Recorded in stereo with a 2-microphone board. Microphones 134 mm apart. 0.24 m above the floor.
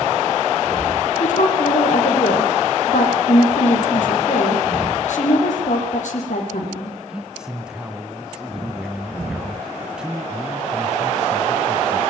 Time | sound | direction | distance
1.2 | a woman speaking | 60° left (ahead or behind) | 6.5 m
7.1 | a man speaking | 5° right (ahead or behind) | 1.8 m